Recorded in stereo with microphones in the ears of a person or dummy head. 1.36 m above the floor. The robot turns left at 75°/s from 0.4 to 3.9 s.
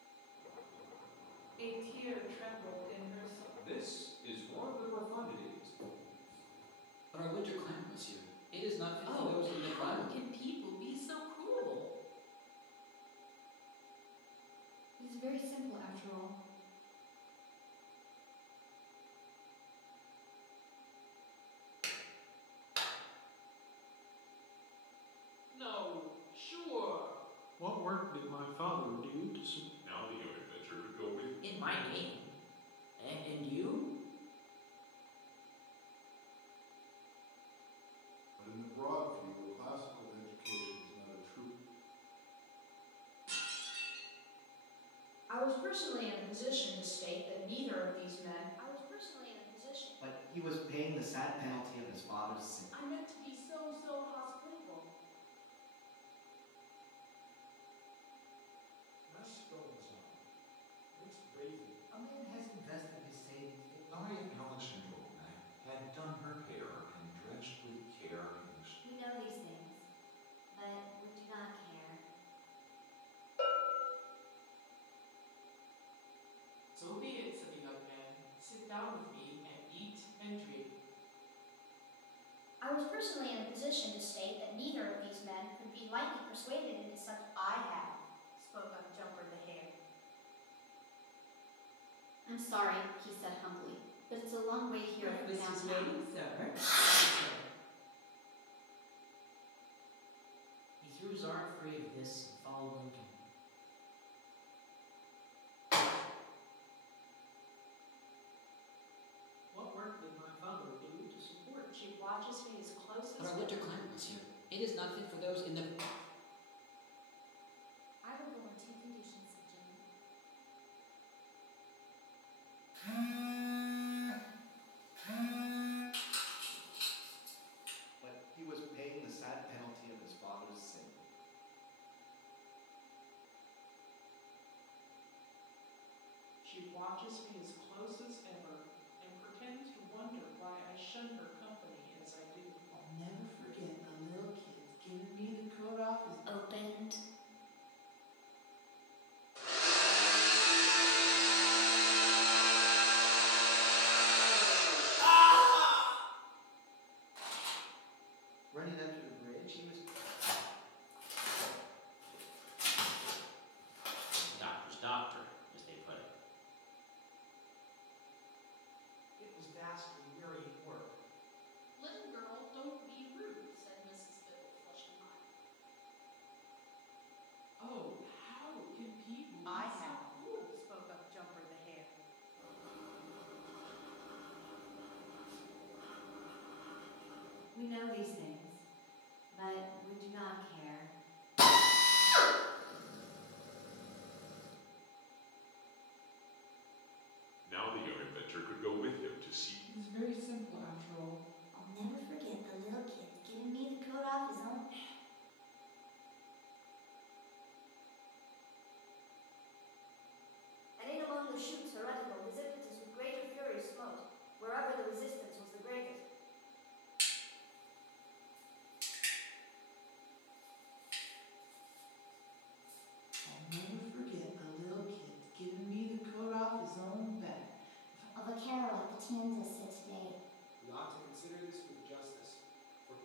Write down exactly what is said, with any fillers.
A tear trembled in her soul. This is one of the profundities. But our winter climate, monsieur. It is not fit for oh, those in the climate. How can people be so cruel? It is very simple, after all. No, sure. What work did my father do to some... Now the young adventurer could go with... In my name? And, and you? But in the broad view, classical education is not a truth. I was personally in a position to state that neither of these men... I was personally in a position... But he was paying the sad penalty of his father's sin. I meant to be so, so hospitable. Nice stones on. It's bathing. A man has invested his savings. Maria Alexandrovna had done her hair and dressed with care. We know these things, but we do not care. So be it, said the young man. Sit down with me and eat and drink. I was personally in a position to state that neither of these men could be lightly persuaded into such I have. Spoke up Jumper the Hare. I'm sorry, he said humbly, but it's a long way here from downtown. Sir. He threw his arm free of this and followed Lincoln. What work did my father do to support? She watches me as close as... But our winter climate, monsieur. It is not fit for those in the... I will go on two conditions, Jim. But he was paying the sad penalty of his father's sin. She watches me as close as ever and pretends to wonder why I shun her company as I do. I'll never forget the little kid giving me the coat off his... Opened. Running under the bridge, he was... Doctor's doctor, as they put it. It was vastly wearying work. Little girl, don't be rude, said Missus Biddle, flushing high. Oh, how can people... I have, so spoke up Jumper the Hare. We know these things, but we do not care. Now the young inventor could go with him to see. It was very simple, after all. I'll never forget the little kid giving me the coat off his own. And in among the shoots heretical, his impetus with greater fury smote, wherever the resistance was the greatest. Never forget the little kid giving me the coat off his own back. Of a carol like the Tienza said today. We ought to consider this with justice.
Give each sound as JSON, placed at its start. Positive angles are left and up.
{"t": 1.6, "sound": "a woman speaking", "azimuth_deg": -125, "distance_m": 1.3}
{"t": 3.5, "sound": "a man speaking", "side_deg": 70, "distance_m": 0.9}
{"t": 5.8, "sound": "a finger snap", "side_deg": -45, "distance_m": 1.1}
{"t": 7.1, "sound": "a man speaking", "side_deg": 5, "distance_m": 1.0}
{"t": 9.1, "sound": "a woman speaking", "side_deg": 85, "distance_m": 0.7}
{"t": 15.0, "sound": "a woman speaking", "side_deg": -75, "distance_m": 1.1}
{"t": 21.8, "sound": "a clap", "side_deg": -70, "distance_m": 0.7}
{"t": 25.5, "sound": "a woman speaking", "side_deg": 10, "distance_m": 0.8}
{"t": 27.6, "sound": "a man speaking", "side_deg": 10, "distance_m": 0.5}
{"t": 29.8, "sound": "a man speaking", "side_deg": -20, "distance_m": 1.0}
{"t": 31.4, "sound": "a man speaking", "side_deg": 75, "distance_m": 0.8}
{"t": 38.4, "sound": "a man speaking", "side_deg": -70, "distance_m": 0.5}
{"t": 40.5, "sound": "a bell", "side_deg": 0, "distance_m": 1.1}
{"t": 43.3, "sound": "dishes clattering", "side_deg": -50, "distance_m": 0.8}
{"t": 45.3, "sound": "a woman speaking", "side_deg": 20, "distance_m": 1.0}
{"t": 48.6, "sound": "a woman speaking", "side_deg": -10, "distance_m": 0.6}
{"t": 50.0, "sound": "a man speaking", "side_deg": 60, "distance_m": 1.5}
{"t": 52.7, "sound": "a woman speaking", "side_deg": 75, "distance_m": 1.4}
{"t": 59.1, "sound": "a man speaking", "side_deg": -65, "distance_m": 1.2}
{"t": 61.9, "sound": "a man speaking", "side_deg": 75, "distance_m": 1.5}
{"t": 63.9, "sound": "a man speaking", "side_deg": -20, "distance_m": 1.2}
{"t": 68.8, "sound": "a woman speaking", "side_deg": 75, "distance_m": 1.6}
{"t": 73.4, "sound": "a bell", "side_deg": 60, "distance_m": 0.8}
{"t": 76.8, "sound": "a woman speaking", "side_deg": -5, "distance_m": 1.3}
{"t": 82.6, "sound": "a woman speaking", "side_deg": 10, "distance_m": 1.1}
{"t": 87.3, "sound": "a woman speaking", "side_deg": 20, "distance_m": 1.2}
{"t": 92.3, "sound": "a woman speaking", "side_deg": -40, "distance_m": 1.0}
{"t": 95.0, "sound": "a woman speaking", "side_deg": 75, "distance_m": 1.6}
{"t": 96.5, "sound": "tearing paper", "side_deg": -10, "distance_m": 1.3}
{"t": 100.8, "sound": "a man speaking", "side_deg": -65, "distance_m": 1.4}
{"t": 105.7, "sound": "a crack", "side_deg": 45, "distance_m": 1.1}
{"t": 109.5, "sound": "a man speaking", "side_deg": -30, "distance_m": 0.9}
{"t": 111.7, "sound": "a woman speaking", "side_deg": -70, "distance_m": 0.9}
{"t": 113.2, "sound": "a man speaking", "side_deg": 30, "distance_m": 0.5}
{"t": 115.8, "sound": "a crack", "side_deg": -15, "distance_m": 1.8}
{"t": 118.0, "sound": "a woman speaking", "side_deg": -40, "distance_m": 0.5}
{"t": 122.7, "sound": "a phone buzzing", "side_deg": -15, "distance_m": 0.5}
{"t": 125.9, "sound": "a squeak", "side_deg": 20, "distance_m": 1.5}
{"t": 128.0, "sound": "a man speaking", "side_deg": 45, "distance_m": 0.8}
{"t": 136.4, "sound": "a woman speaking", "side_deg": -40, "distance_m": 0.9}
{"t": 142.7, "sound": "a woman speaking", "side_deg": 60, "distance_m": 1.3}
{"t": 146.3, "sound": "a woman speaking", "side_deg": 30, "distance_m": 0.6}
{"t": 149.3, "sound": "a blender", "side_deg": 15, "distance_m": 0.9}
{"t": 155.0, "sound": "a scream", "side_deg": -15, "distance_m": 0.7}
{"t": 157.2, "sound": "a pop", "side_deg": -20, "distance_m": 1.1}
{"t": 158.5, "sound": "a man speaking", "side_deg": -10, "distance_m": 0.5}
{"t": 159.9, "sound": "tearing paper", "side_deg": 35, "distance_m": 0.6}
{"t": 164.3, "sound": "a man speaking", "side_deg": -75, "distance_m": 0.8}
{"t": 169.2, "sound": "a man speaking", "side_deg": 30, "distance_m": 1.1}
{"t": 171.8, "sound": "a woman speaking", "side_deg": 40, "distance_m": 0.9}
{"t": 177.6, "sound": "a woman speaking", "side_deg": -15, "distance_m": 1.6}
{"t": 179.4, "sound": "a woman speaking", "side_deg": 0, "distance_m": 0.5}
{"t": 182.4, "sound": "writing", "side_deg": -20, "distance_m": 0.7}
{"t": 187.5, "sound": "a woman speaking", "side_deg": 20, "distance_m": 1.4}
{"t": 191.4, "sound": "a drill", "side_deg": 45, "distance_m": 0.7}
{"t": 197.5, "sound": "a man speaking", "side_deg": 10, "distance_m": 0.7}
{"t": 199.7, "sound": "a woman speaking", "side_deg": 25, "distance_m": 1.5}
{"t": 201.5, "sound": "a woman speaking", "side_deg": -65, "distance_m": 0.5}
{"t": 204.7, "sound": "whispering", "side_deg": 20, "distance_m": 1.5}
{"t": 210.8, "sound": "a woman speaking", "side_deg": 15, "distance_m": 0.9}
{"t": 217.0, "sound": "a crack", "side_deg": -15, "distance_m": 0.7}
{"t": 223.2, "sound": "a woman speaking", "side_deg": 75, "distance_m": 1.6}
{"t": 228.2, "sound": "a woman speaking", "side_deg": 75, "distance_m": 1.7}
{"t": 230.6, "sound": "a man speaking", "side_deg": 45, "distance_m": 1.1}